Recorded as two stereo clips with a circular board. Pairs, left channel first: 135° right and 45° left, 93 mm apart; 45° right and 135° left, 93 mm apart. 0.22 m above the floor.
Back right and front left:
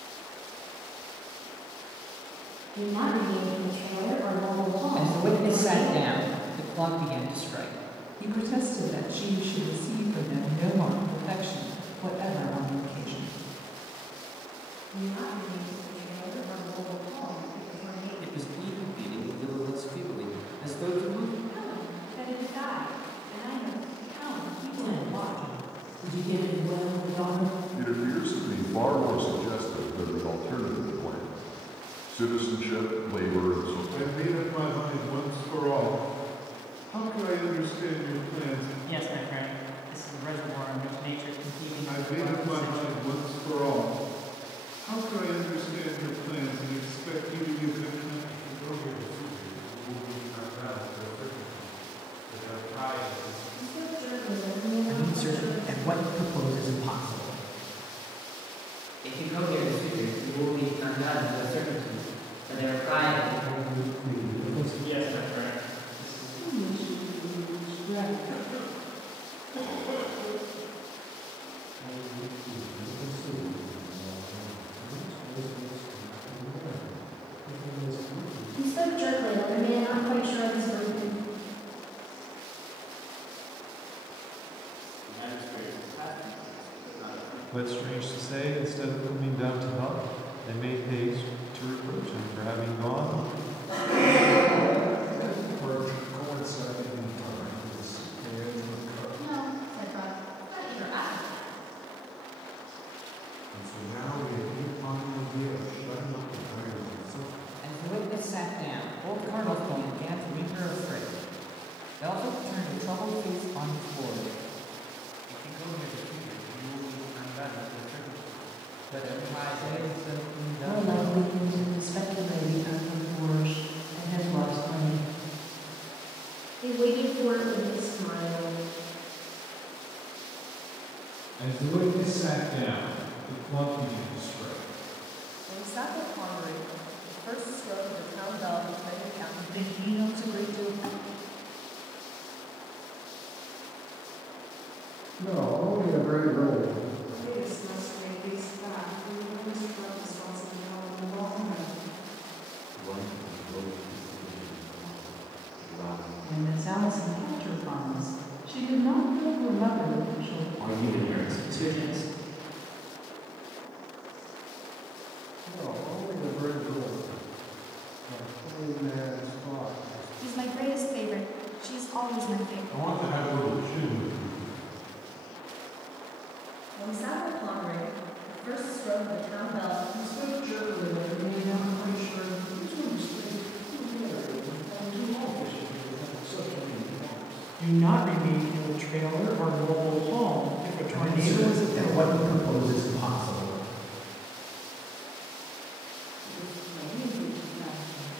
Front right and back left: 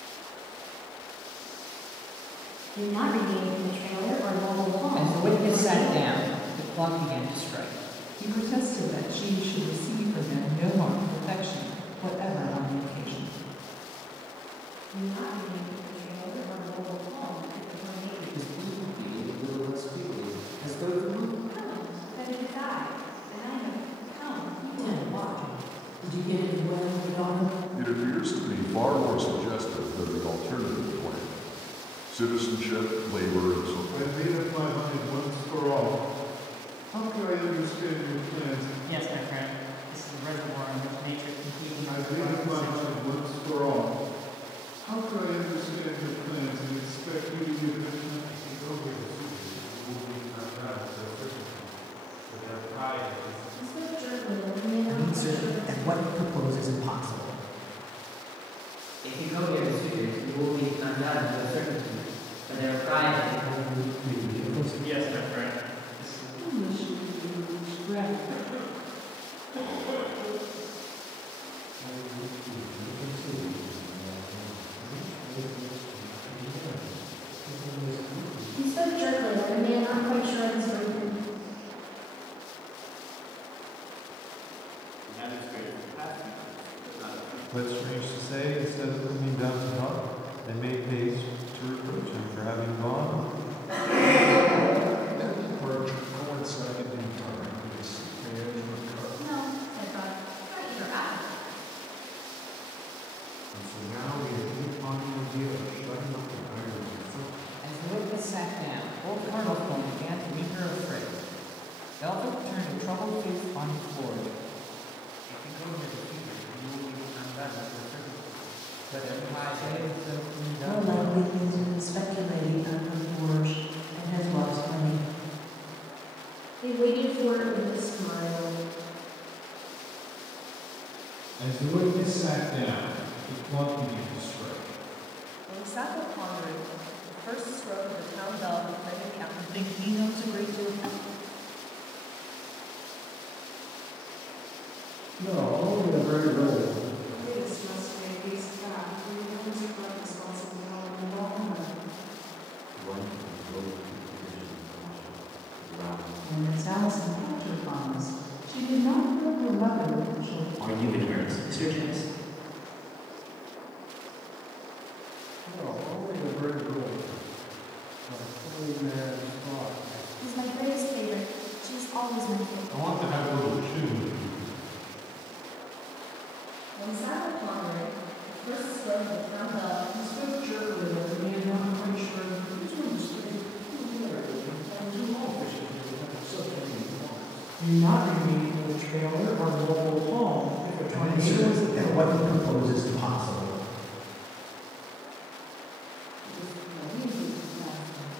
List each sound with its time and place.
2.8 s a woman speaking: 25° left, 2 m
5.0 s a man speaking: 90° left, 1.1 m
8.2 s a woman speaking: 5° left, 1.2 m
14.9 s a woman speaking: 75° right, 2.5 m
18.2 s a man speaking: 130° left, 1.3 m
21.5 s a woman speaking: 20° right, 1.8 m
24.8 s a woman speaking: 5° right, 2 m
27.8 s a man speaking: 130° right, 0.9 m
33.9 s a man speaking: 80° right, 1.4 m
38.9 s a man speaking: 175° left, 1.2 m
41.9 s a man speaking: 145° left, 2 m
48.3 s a man speaking: 155° left, 3 m
53.5 s a woman speaking: 5° left, 1.9 m
54.9 s a man speaking: 160° left, 1.1 m
59.0 s a man speaking: straight behind, 3 m
63.4 s a man speaking: 35° left, 1.2 m
64.8 s a man speaking: 140° right, 3 m
66.4 s a woman speaking: 135° right, 2.5 m
68.3 s a cough: straight behind, 1.4 m
71.8 s a man speaking: 150° left, 3 m
78.6 s a woman speaking: straight behind, 1.3 m
85.1 s a man speaking: 70° left, 1.5 m
87.5 s a man speaking: 30° right, 1.0 m
93.3 s laughter: 130° right, 3 m
95.2 s a man speaking: 145° right, 1.5 m
99.2 s a woman speaking: 75° left, 1.9 m
103.5 s a man speaking: 165° right, 1.6 m
107.6 s a man speaking: 165° left, 1.3 m
109.0 s a man speaking: 10° left, 1.0 m
115.3 s a man speaking: 10° right, 1.0 m
118.9 s a man speaking: 100° left, 1.0 m
120.7 s a woman speaking: 15° right, 1.5 m
126.6 s a woman speaking: 35° right, 2 m
131.4 s a man speaking: 145° left, 3 m
135.5 s a woman speaking: 60° left, 1.0 m
139.4 s a woman speaking: 15° left, 1.2 m
140.8 s a splash: 160° right, 0.8 m
145.2 s a man speaking: 165° left, 2 m
147.1 s a woman speaking: 95° right, 2.5 m
152.8 s a man speaking: 160° right, 2.5 m
156.2 s a woman speaking: 25° right, 1.4 m
160.6 s a man speaking: 50° left, 2.0 m
165.5 s a man speaking: 175° right, 1.1 m
170.2 s a woman speaking: 55° right, 1.2 m
172.7 s a man speaking: 150° right, 1.8 m
176.8 s a woman speaking: 145° left, 2.5 m
179.9 s a woman speaking: 135° right, 1.5 m
182.5 s a man speaking: 165° right, 2.5 m
187.6 s a woman speaking: 140° left, 1.5 m
190.9 s a man speaking: 100° right, 1.1 m
196.2 s a woman speaking: 60° right, 2.5 m